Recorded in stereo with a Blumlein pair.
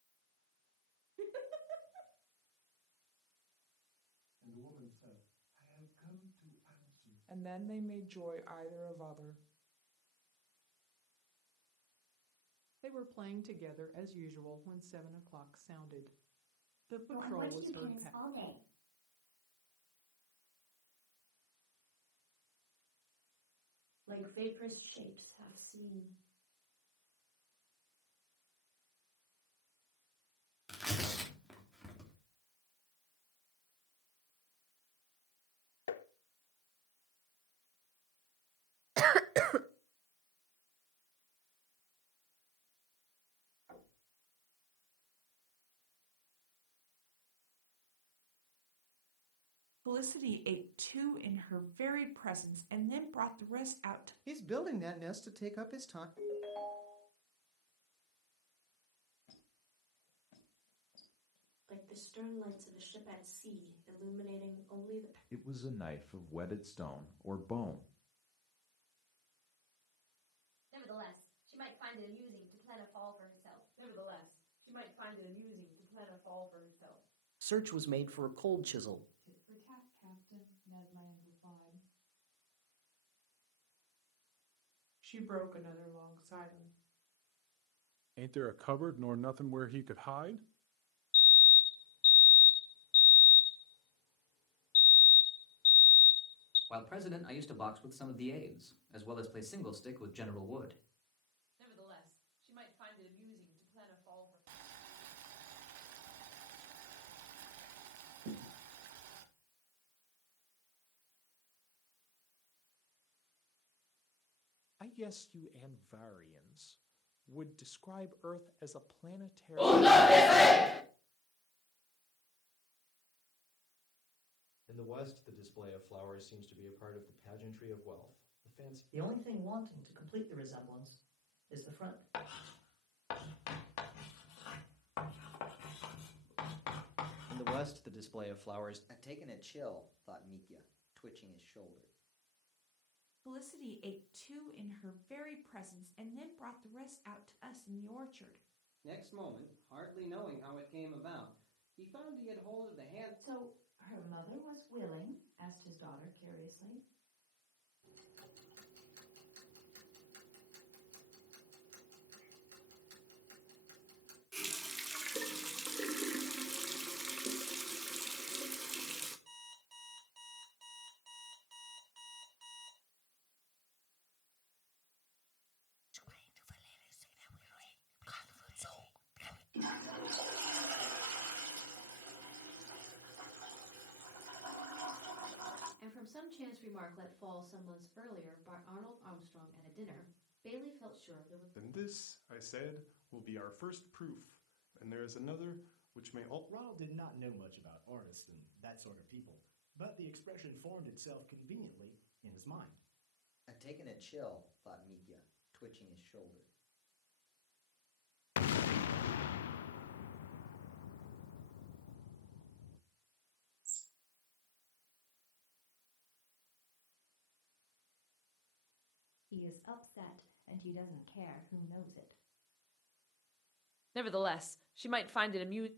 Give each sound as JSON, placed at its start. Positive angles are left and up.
{"t": 1.2, "sound": "a giggle", "azimuth_deg": -40, "distance_m": 3.0}
{"t": 4.4, "sound": "a man speaking", "azimuth_deg": -55, "distance_m": 7.5}
{"t": 7.3, "sound": "a woman speaking", "azimuth_deg": -15, "distance_m": 1.9}
{"t": 12.8, "sound": "a woman speaking", "azimuth_deg": -45, "distance_m": 1.3}
{"t": 17.1, "sound": "a woman speaking", "azimuth_deg": -70, "distance_m": 2.5}
{"t": 24.1, "sound": "a woman speaking", "azimuth_deg": -65, "distance_m": 4.5}
{"t": 30.7, "sound": "tearing paper", "azimuth_deg": -5, "distance_m": 3.5}
{"t": 35.9, "sound": "tapping", "azimuth_deg": 70, "distance_m": 0.5}
{"t": 39.0, "sound": "a cough", "azimuth_deg": -35, "distance_m": 0.5}
{"t": 43.7, "sound": "knocking", "azimuth_deg": -50, "distance_m": 7.5}
{"t": 49.9, "sound": "a woman speaking", "azimuth_deg": -60, "distance_m": 0.8}
{"t": 54.3, "sound": "a man speaking", "azimuth_deg": -15, "distance_m": 1.6}
{"t": 56.2, "sound": "a ringtone", "azimuth_deg": 0, "distance_m": 4.5}
{"t": 59.3, "sound": "a squeak", "azimuth_deg": 45, "distance_m": 3.5}
{"t": 61.7, "sound": "a woman speaking", "azimuth_deg": -40, "distance_m": 6.0}
{"t": 65.3, "sound": "a man speaking", "azimuth_deg": 10, "distance_m": 1.0}
{"t": 70.7, "sound": "a woman speaking", "azimuth_deg": -55, "distance_m": 7.0}
{"t": 73.8, "sound": "a woman speaking", "azimuth_deg": -70, "distance_m": 5.5}
{"t": 77.4, "sound": "a man speaking", "azimuth_deg": -55, "distance_m": 0.8}
{"t": 79.2, "sound": "a woman speaking", "azimuth_deg": -70, "distance_m": 5.5}
{"t": 85.0, "sound": "a woman speaking", "azimuth_deg": -40, "distance_m": 3.0}
{"t": 88.2, "sound": "a man speaking", "azimuth_deg": -40, "distance_m": 0.5}
{"t": 91.1, "sound": "a fire alarm", "azimuth_deg": 55, "distance_m": 3.0}
{"t": 96.7, "sound": "a man speaking", "azimuth_deg": 5, "distance_m": 3.0}
{"t": 101.6, "sound": "a woman speaking", "azimuth_deg": -45, "distance_m": 4.0}
{"t": 104.5, "sound": "boiling", "azimuth_deg": -50, "distance_m": 1.2}
{"t": 108.2, "sound": "a thud", "azimuth_deg": -50, "distance_m": 7.5}
{"t": 114.8, "sound": "a man speaking", "azimuth_deg": 10, "distance_m": 0.8}
{"t": 119.6, "sound": "a shout", "azimuth_deg": 5, "distance_m": 1.9}
{"t": 124.7, "sound": "a man speaking", "azimuth_deg": 40, "distance_m": 4.5}
{"t": 128.9, "sound": "a man speaking", "azimuth_deg": -50, "distance_m": 5.0}
{"t": 132.1, "sound": "writing", "azimuth_deg": 45, "distance_m": 2.5}
{"t": 137.3, "sound": "a man speaking", "azimuth_deg": -5, "distance_m": 1.8}
{"t": 138.9, "sound": "a man speaking", "azimuth_deg": 0, "distance_m": 2.5}
{"t": 143.2, "sound": "a woman speaking", "azimuth_deg": 0, "distance_m": 1.9}
{"t": 148.8, "sound": "a man speaking", "azimuth_deg": -35, "distance_m": 3.0}
{"t": 153.2, "sound": "a woman speaking", "azimuth_deg": -60, "distance_m": 5.5}
{"t": 157.8, "sound": "ticking", "azimuth_deg": -65, "distance_m": 6.0}
{"t": 164.3, "sound": "a running tap", "azimuth_deg": -10, "distance_m": 1.4}
{"t": 169.3, "sound": "an alarm clock", "azimuth_deg": -20, "distance_m": 3.5}
{"t": 175.9, "sound": "whispering", "azimuth_deg": 5, "distance_m": 0.7}
{"t": 179.5, "sound": "a toilet flushing", "azimuth_deg": -60, "distance_m": 5.0}
{"t": 185.8, "sound": "a woman speaking", "azimuth_deg": -15, "distance_m": 4.0}
{"t": 191.6, "sound": "a man speaking", "azimuth_deg": 50, "distance_m": 1.5}
{"t": 196.5, "sound": "a man speaking", "azimuth_deg": -60, "distance_m": 1.4}
{"t": 203.5, "sound": "a man speaking", "azimuth_deg": 25, "distance_m": 3.5}
{"t": 208.4, "sound": "an explosion", "azimuth_deg": 60, "distance_m": 0.7}
{"t": 213.7, "sound": "a bird", "azimuth_deg": -45, "distance_m": 0.9}
{"t": 219.3, "sound": "a woman speaking", "azimuth_deg": 70, "distance_m": 0.9}
{"t": 223.9, "sound": "a woman speaking", "azimuth_deg": 0, "distance_m": 1.0}